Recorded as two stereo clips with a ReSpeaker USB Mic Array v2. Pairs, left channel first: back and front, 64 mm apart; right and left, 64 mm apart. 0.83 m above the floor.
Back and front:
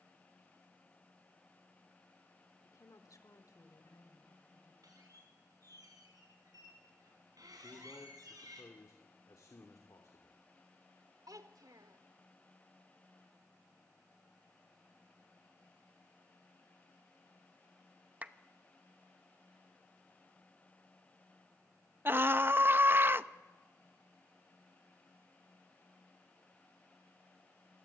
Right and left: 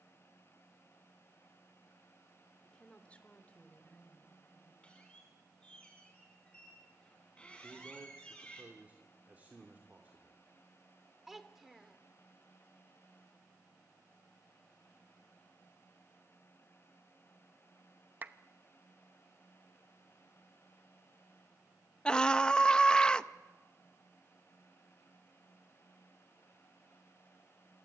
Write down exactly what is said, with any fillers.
cannot try to repent. We will go to propose as soon as possible. Actor.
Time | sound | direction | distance
2.6 | a woman speaking | 165° right | 2 m
4.8 | a squeak | 15° right | 6 m
7.6 | a man speaking | 155° left | 2.5 m
11.3 | a child speaking | 5° left | 1.7 m
18.2 | a clap | 50° left | 0.9 m
22.1 | a scream | 25° right | 0.7 m